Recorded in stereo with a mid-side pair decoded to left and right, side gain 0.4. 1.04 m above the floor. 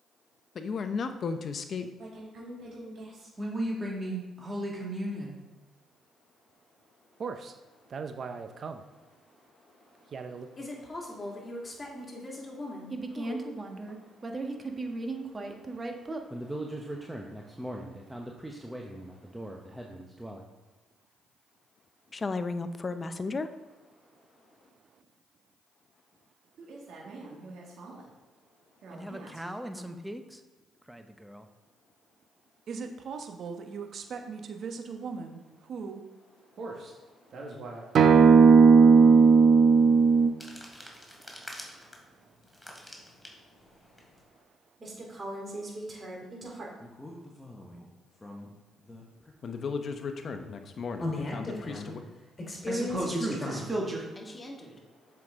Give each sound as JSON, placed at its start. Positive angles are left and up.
{"t": 0.6, "sound": "a woman speaking", "azimuth_deg": 55, "distance_m": 0.7}
{"t": 2.0, "sound": "a woman speaking", "azimuth_deg": -65, "distance_m": 4.0}
{"t": 3.4, "sound": "a woman speaking", "azimuth_deg": -25, "distance_m": 2.0}
{"t": 7.2, "sound": "a man speaking", "azimuth_deg": -50, "distance_m": 0.6}
{"t": 10.6, "sound": "a woman speaking", "azimuth_deg": 30, "distance_m": 2.5}
{"t": 12.9, "sound": "a woman speaking", "azimuth_deg": -30, "distance_m": 1.3}
{"t": 16.3, "sound": "a man speaking", "azimuth_deg": -10, "distance_m": 0.9}
{"t": 22.1, "sound": "a woman speaking", "azimuth_deg": 35, "distance_m": 0.6}
{"t": 26.6, "sound": "a woman speaking", "azimuth_deg": -65, "distance_m": 1.5}
{"t": 28.9, "sound": "a man speaking", "azimuth_deg": -5, "distance_m": 0.8}
{"t": 32.7, "sound": "a woman speaking", "azimuth_deg": -60, "distance_m": 1.1}
{"t": 36.6, "sound": "a man speaking", "azimuth_deg": -60, "distance_m": 1.4}
{"t": 38.0, "sound": "a guitar", "azimuth_deg": -60, "distance_m": 0.6}
{"t": 40.4, "sound": "crumpling", "azimuth_deg": 5, "distance_m": 2.0}
{"t": 44.8, "sound": "a woman speaking", "azimuth_deg": -35, "distance_m": 3.5}
{"t": 46.8, "sound": "a man speaking", "azimuth_deg": 20, "distance_m": 1.3}
{"t": 49.4, "sound": "a man speaking", "azimuth_deg": 50, "distance_m": 0.9}
{"t": 51.0, "sound": "a man speaking", "azimuth_deg": 30, "distance_m": 3.0}
{"t": 52.7, "sound": "a man speaking", "azimuth_deg": -25, "distance_m": 1.7}
{"t": 54.1, "sound": "a woman speaking", "azimuth_deg": 30, "distance_m": 1.8}